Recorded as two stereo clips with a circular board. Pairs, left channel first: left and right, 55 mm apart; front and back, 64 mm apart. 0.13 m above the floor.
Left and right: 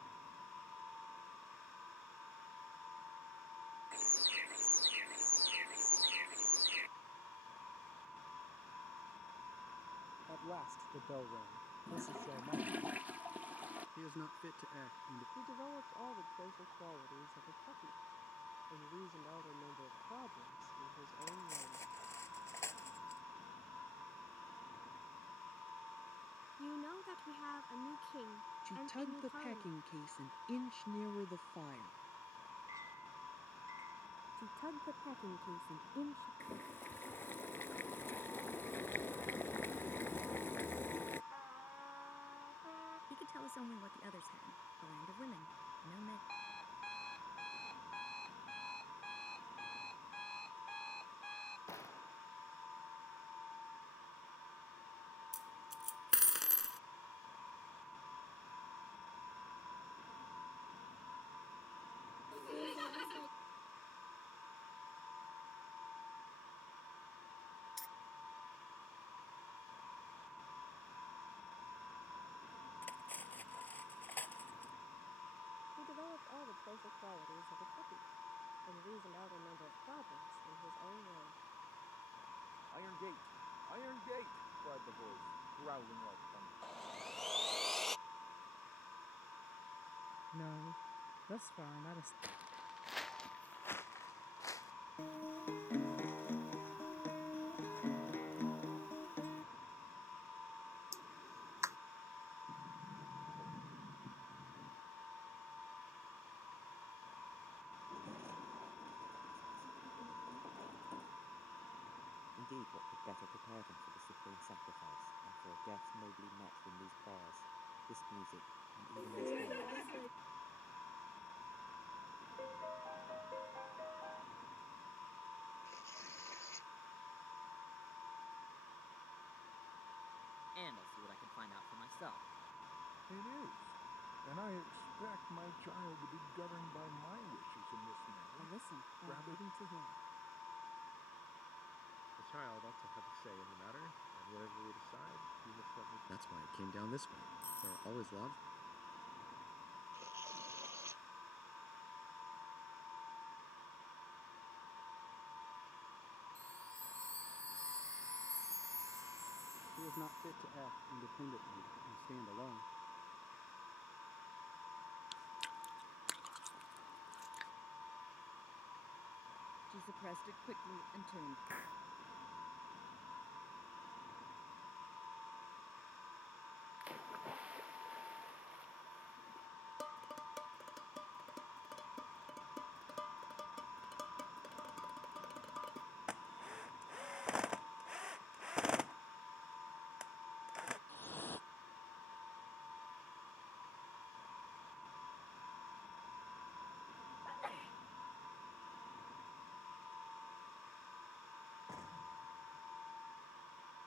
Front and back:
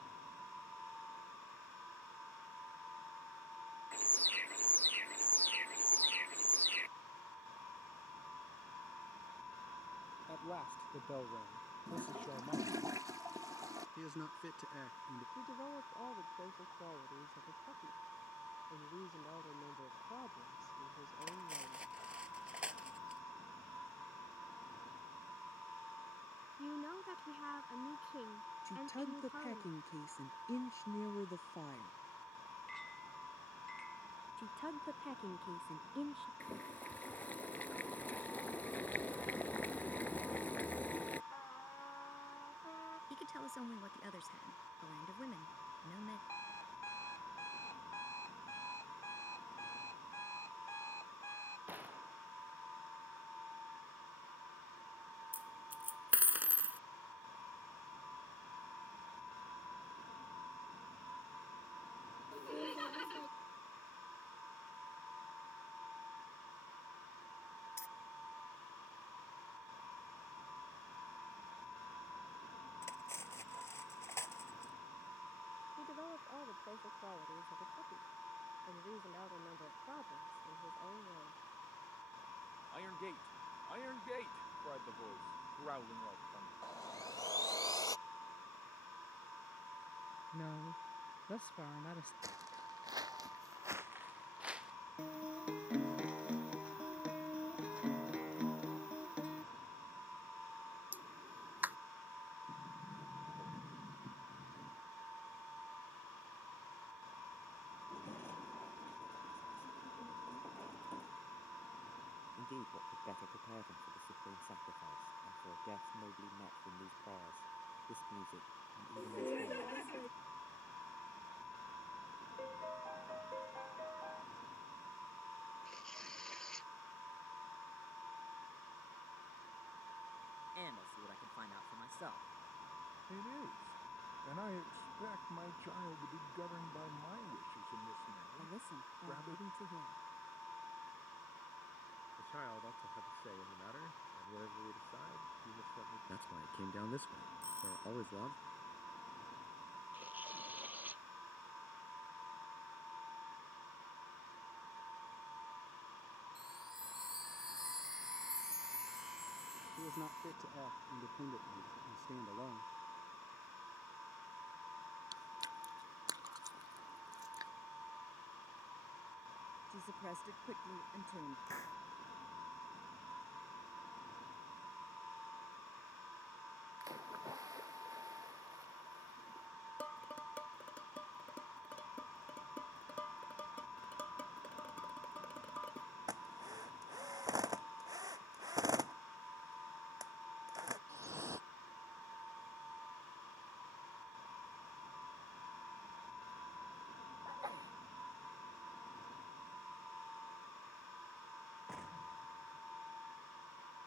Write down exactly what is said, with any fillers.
At last the bell rang. Missus Joe Martin. He is not fit to act. He developed all the playful qualities of a puppy, and reasoned out a number of problems in his own way. You know that we have a new king. She and tugged the parliament. Packing case an inch nearer the fire. She tugged the packing case an inch. He could tell us only what the others had. A land of women, no men. He developed all the playful qualities of a puppy, and reasoned out a number of problems in his own way. Iron Gate! Iron Gate! Cried the voice, growling like thunder. No, thus far not a... Indeed, what could better prepare them for the supreme sacrifice, and for a death nobly met from these prayers, this music, and even these words. And I'll see what I can find out for myself. It is. And I expect my child to be governed by my wishes in this matter. Well, listen, I'm waiting to hear. The child ought to have a say in the matter, and whatever we decide, you must let me... That's why it came down this way. There are always lots... He is not fit to act independently and stand alone. She suppressed it quickly and turned.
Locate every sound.
3.9 s an alarm: 50° right
10.3 s a man speaking: 65° right
11.9 s a toilet flushing: 150° right
14.0 s a man speaking: 110° right
15.3 s a woman speaking: straight ahead
21.2 s cutlery clinking: 110° left
26.6 s a woman speaking: 175° left
28.6 s a woman speaking: 15° left
32.7 s a clink: 85° right
34.4 s a woman speaking: 100° right
36.4 s boiling: 55° left
41.3 s a trumpet: 40° right
43.1 s a woman speaking: 85° left
46.3 s an alarm clock: 15° left
51.7 s a gunshot: 120° left
55.3 s a dropped coin: 165° right
62.3 s laughter: 15° left
67.8 s keys jangling: 5° left
72.8 s cutlery clinking: 40° left
75.8 s a woman speaking: 110° right
82.7 s a man speaking: 85° right
86.6 s sawing: 5° left
90.3 s a woman speaking: 65° left
92.2 s footsteps: 150° right; by 94.7 s 105° left
95.0 s a guitar: 115° left
100.9 s a pop: 120° right
102.5 s a sliding door: 85° right
107.8 s a sliding door: 50° right
112.4 s a man speaking: 55° right
119.0 s laughter: 45° left
122.4 s a piano: 130° right
125.7 s tearing paper: 75° left
130.6 s a man speaking: 145° left
133.1 s a man speaking: 130° right
138.4 s a woman speaking: 130° right
142.2 s a man speaking: 30° left
146.1 s a man speaking: 15° left
147.4 s a doorbell: 135° left
149.9 s tearing paper: 120° right
156.3 s a chime: 100° right
159.8 s a man speaking: 155° left
165.1 s chewing: 175° right
169.7 s a woman speaking: 155° left
171.5 s a hiss: 30° right
176.8 s a splash: 155° right
179.8 s dishes clattering: 5° left
186.1 s a drill: 165° right
190.9 s dripping: 140° left
197.2 s a sneeze: 170° left
201.7 s an explosion: 90° right